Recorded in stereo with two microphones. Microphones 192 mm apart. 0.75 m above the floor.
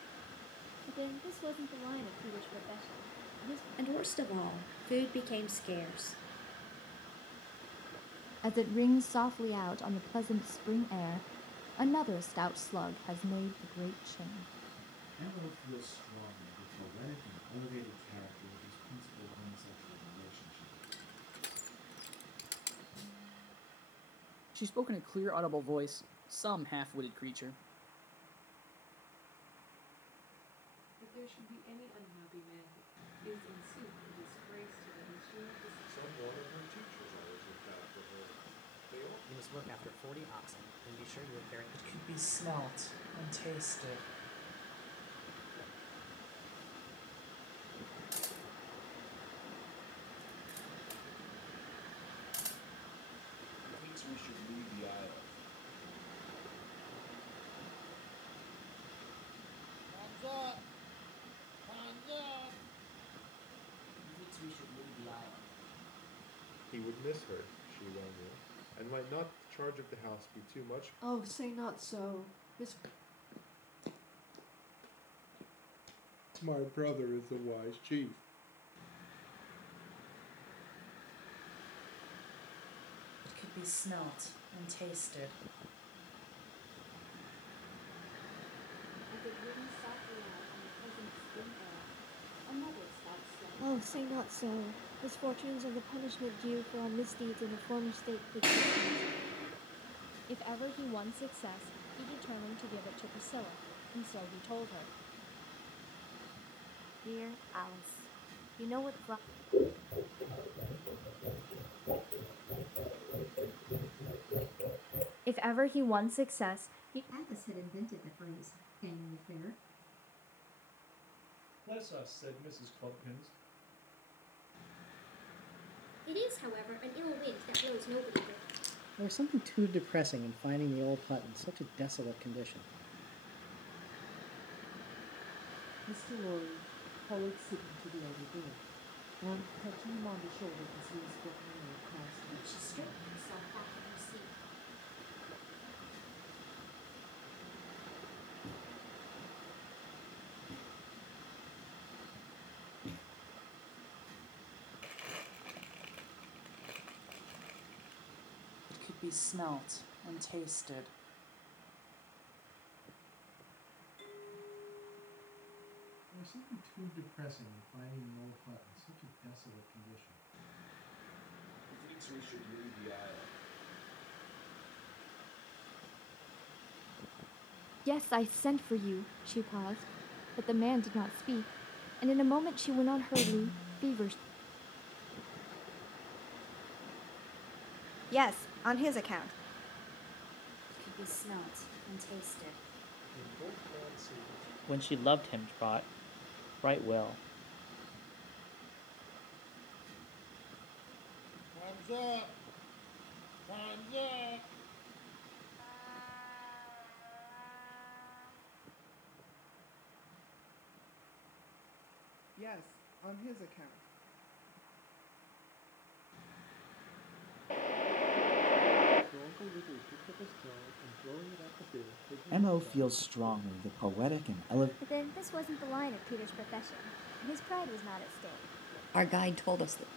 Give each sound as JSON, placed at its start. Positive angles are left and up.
{"t": 0.9, "sound": "a woman speaking", "side_deg": -30, "distance_m": 1.3}
{"t": 3.8, "sound": "a woman speaking", "side_deg": 45, "distance_m": 1.6}
{"t": 8.4, "sound": "a woman speaking", "side_deg": 20, "distance_m": 0.6}
{"t": 15.2, "sound": "a man speaking", "side_deg": -75, "distance_m": 5.5}
{"t": 20.8, "sound": "crushing", "side_deg": 65, "distance_m": 1.0}
{"t": 22.9, "sound": "a snare drum", "side_deg": -15, "distance_m": 6.0}
{"t": 24.6, "sound": "a man speaking", "side_deg": -20, "distance_m": 0.6}
{"t": 31.0, "sound": "a woman speaking", "side_deg": -25, "distance_m": 8.0}
{"t": 35.9, "sound": "a man speaking", "side_deg": 65, "distance_m": 3.0}
{"t": 39.3, "sound": "a man speaking", "side_deg": 5, "distance_m": 2.0}
{"t": 41.7, "sound": "a woman speaking", "side_deg": -40, "distance_m": 3.0}
{"t": 48.1, "sound": "a camera shutter", "side_deg": -15, "distance_m": 4.5}
{"t": 53.6, "sound": "a man speaking", "side_deg": 55, "distance_m": 4.0}
{"t": 59.9, "sound": "a man speaking", "side_deg": -30, "distance_m": 1.2}
{"t": 64.0, "sound": "a man speaking", "side_deg": -10, "distance_m": 4.0}
{"t": 66.7, "sound": "a man speaking", "side_deg": 50, "distance_m": 1.8}
{"t": 71.0, "sound": "a woman speaking", "side_deg": 5, "distance_m": 1.9}
{"t": 72.8, "sound": "footsteps", "side_deg": -55, "distance_m": 1.9}
{"t": 76.4, "sound": "a woman speaking", "side_deg": 65, "distance_m": 1.6}
{"t": 83.2, "sound": "a woman speaking", "side_deg": -65, "distance_m": 3.0}
{"t": 89.1, "sound": "a woman speaking", "side_deg": -30, "distance_m": 2.5}
{"t": 93.6, "sound": "a woman speaking", "side_deg": -30, "distance_m": 0.8}
{"t": 98.4, "sound": "an explosion", "side_deg": -25, "distance_m": 5.0}
{"t": 100.3, "sound": "a woman speaking", "side_deg": 30, "distance_m": 0.8}
{"t": 107.0, "sound": "a woman speaking", "side_deg": -5, "distance_m": 0.9}
{"t": 109.3, "sound": "scissors", "side_deg": 45, "distance_m": 3.0}
{"t": 115.3, "sound": "a woman speaking", "side_deg": -10, "distance_m": 1.1}
{"t": 117.1, "sound": "a woman speaking", "side_deg": -15, "distance_m": 8.0}
{"t": 121.7, "sound": "a man speaking", "side_deg": -50, "distance_m": 5.0}
{"t": 126.1, "sound": "a woman speaking", "side_deg": -70, "distance_m": 2.0}
{"t": 127.5, "sound": "a rattle", "side_deg": 70, "distance_m": 1.5}
{"t": 129.0, "sound": "a man speaking", "side_deg": -55, "distance_m": 0.9}
{"t": 135.9, "sound": "a woman speaking", "side_deg": -20, "distance_m": 1.4}
{"t": 142.3, "sound": "a woman speaking", "side_deg": -25, "distance_m": 6.5}
{"t": 148.4, "sound": "a thud", "side_deg": -30, "distance_m": 5.0}
{"t": 154.8, "sound": "crumpling", "side_deg": -5, "distance_m": 2.0}
{"t": 158.7, "sound": "a woman speaking", "side_deg": -20, "distance_m": 1.4}
{"t": 164.0, "sound": "a clink", "side_deg": -75, "distance_m": 4.5}
{"t": 166.1, "sound": "a man speaking", "side_deg": -10, "distance_m": 6.5}
{"t": 171.7, "sound": "a man speaking", "side_deg": -75, "distance_m": 8.5}
{"t": 177.9, "sound": "a woman speaking", "side_deg": 5, "distance_m": 0.6}
{"t": 183.2, "sound": "a snare drum", "side_deg": 35, "distance_m": 0.7}
{"t": 188.1, "sound": "a woman speaking", "side_deg": 0, "distance_m": 1.0}
{"t": 190.7, "sound": "a woman speaking", "side_deg": -50, "distance_m": 3.0}
{"t": 193.1, "sound": "a man speaking", "side_deg": -20, "distance_m": 3.0}
{"t": 194.7, "sound": "a man speaking", "side_deg": 35, "distance_m": 0.7}
{"t": 201.6, "sound": "a man speaking", "side_deg": 40, "distance_m": 1.0}
{"t": 205.6, "sound": "a trumpet", "side_deg": 10, "distance_m": 4.5}
{"t": 212.4, "sound": "a woman speaking", "side_deg": 50, "distance_m": 1.1}
{"t": 217.5, "sound": "a whoosh", "side_deg": 40, "distance_m": 0.9}
{"t": 219.1, "sound": "a man speaking", "side_deg": -5, "distance_m": 1.2}
{"t": 222.3, "sound": "a man speaking", "side_deg": -30, "distance_m": 0.8}
{"t": 224.8, "sound": "a woman speaking", "side_deg": 15, "distance_m": 0.9}
{"t": 228.9, "sound": "a woman speaking", "side_deg": 40, "distance_m": 0.8}